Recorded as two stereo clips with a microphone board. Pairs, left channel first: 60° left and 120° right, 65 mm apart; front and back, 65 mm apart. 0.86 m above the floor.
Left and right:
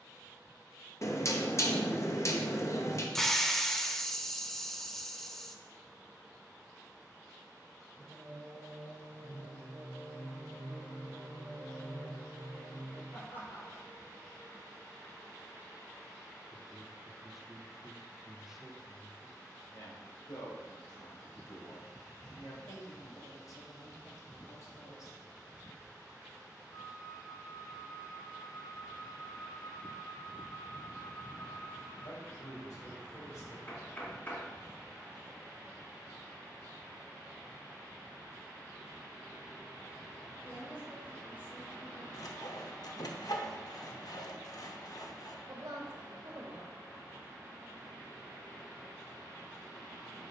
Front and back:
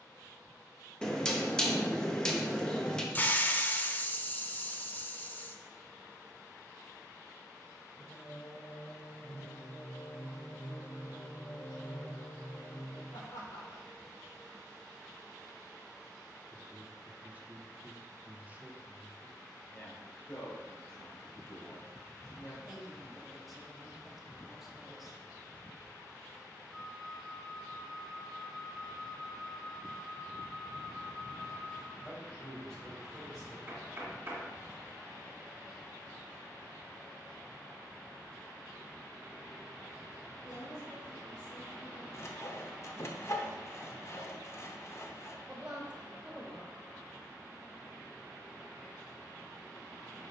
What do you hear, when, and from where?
1.0 s knocking: 75° left, 0.8 m
3.1 s a hiss: 20° right, 0.5 m
8.0 s singing: 50° right, 1.0 m
13.1 s laughter: straight ahead, 2.5 m
16.5 s a man speaking: 160° left, 0.8 m
19.7 s a man speaking: 55° left, 2.5 m
22.7 s a woman speaking: 95° left, 1.7 m
26.7 s a flute: 85° left, 1.0 m
32.0 s a man speaking: 90° left, 3.5 m
33.7 s knocking: 125° left, 2 m
40.4 s a woman speaking: straight ahead, 2.5 m
42.1 s sawing: 45° left, 0.8 m
45.5 s a woman speaking: 115° right, 1.2 m